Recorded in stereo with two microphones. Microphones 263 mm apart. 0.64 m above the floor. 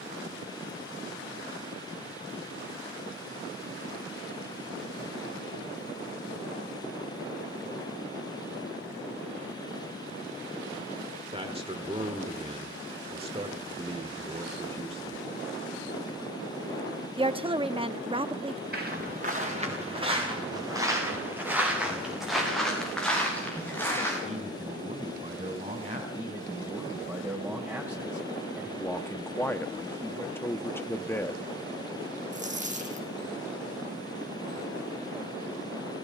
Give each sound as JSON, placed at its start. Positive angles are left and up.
{"t": 11.3, "sound": "a man speaking", "side_deg": -20, "distance_m": 1.5}
{"t": 17.2, "sound": "a woman speaking", "side_deg": -20, "distance_m": 0.7}
{"t": 18.7, "sound": "footsteps", "side_deg": -40, "distance_m": 5.5}
{"t": 24.2, "sound": "a man speaking", "side_deg": -25, "distance_m": 4.5}
{"t": 26.1, "sound": "a man speaking", "side_deg": -10, "distance_m": 2.5}
{"t": 28.8, "sound": "a man speaking", "side_deg": 10, "distance_m": 0.8}
{"t": 32.3, "sound": "a dropped coin", "side_deg": -30, "distance_m": 3.0}